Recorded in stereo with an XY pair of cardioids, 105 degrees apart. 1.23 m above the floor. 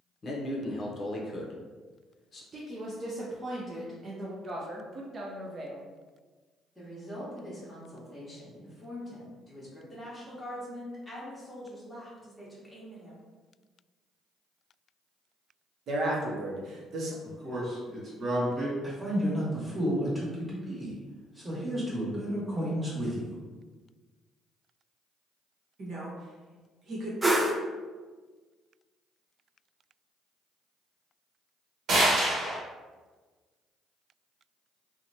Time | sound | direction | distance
0.2 | a man speaking | 40° left | 0.7 m
2.5 | a woman speaking | 40° right | 0.5 m
4.4 | a woman speaking | 40° right | 0.8 m
6.8 | a woman speaking | 10° left | 1.1 m
9.9 | a woman speaking | 5° left | 1.1 m
15.9 | a man speaking | 60° right | 0.7 m
17.2 | a man speaking | 40° right | 1.8 m
18.8 | a man speaking | 10° right | 1.3 m
25.8 | a woman speaking | 60° right | 1.0 m
27.2 | a whoosh | 30° right | 0.8 m
31.9 | a gunshot | 60° right | 1.1 m